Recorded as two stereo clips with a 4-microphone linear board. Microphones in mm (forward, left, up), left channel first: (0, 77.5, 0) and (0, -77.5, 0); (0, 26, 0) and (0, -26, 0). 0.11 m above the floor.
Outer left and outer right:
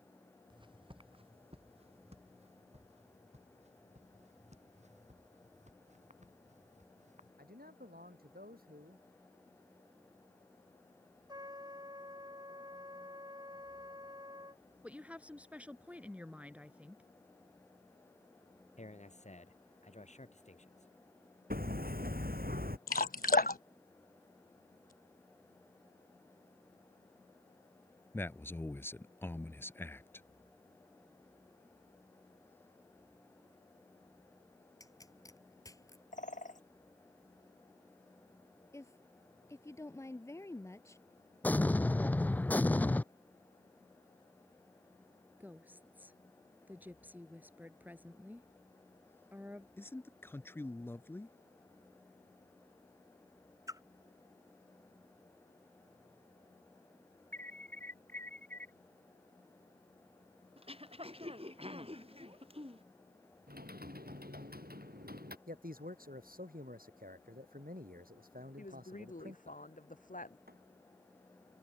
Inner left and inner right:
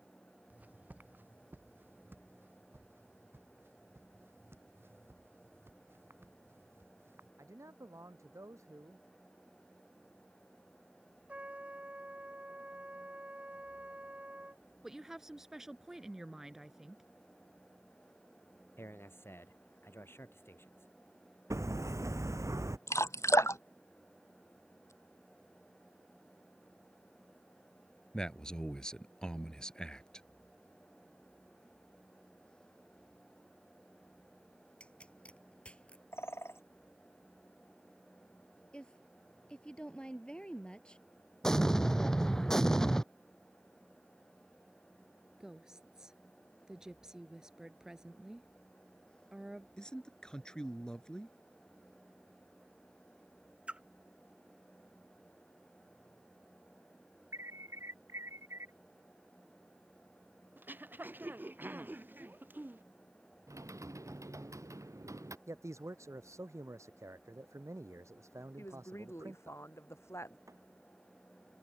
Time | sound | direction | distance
0.5 | footsteps | 30° right (ahead or behind) | ?
7.4 | a man speaking | 75° right (ahead or behind) | ?
11.3 | a trumpet | 25° right (ahead or behind) | ?
14.8 | a woman speaking | 10° right (ahead or behind) | ?
18.8 | a man speaking | 50° left (ahead or behind) | ?
21.5 | hammering | 75° right (ahead or behind) | ?
22.9 | dripping | 70° left (ahead or behind) | ?
28.1 | a man speaking | 15° left (ahead or behind) | ?
34.8 | a pop | 20° left (ahead or behind) | ?
36.1 | a bird | 55° left (ahead or behind) | ?
38.7 | a woman speaking | 20° left (ahead or behind) | ?
41.4 | an explosion | 10° left (ahead or behind) | ?
45.4 | a woman speaking | 10° right (ahead or behind) | ?
49.8 | a man speaking | 15° left (ahead or behind) | ?
53.7 | a splash | 20° right (ahead or behind) | ?
57.3 | an alarm | 60° right (ahead or behind) | ?
60.6 | throat clearing | 40° right (ahead or behind) | ?
63.5 | typing on a keyboard | 80° right | ?
65.5 | a man speaking | 70° right (ahead or behind) | ?
68.6 | a woman speaking | 60° left (ahead or behind) | ?
70.5 | a thud | 85° right | ?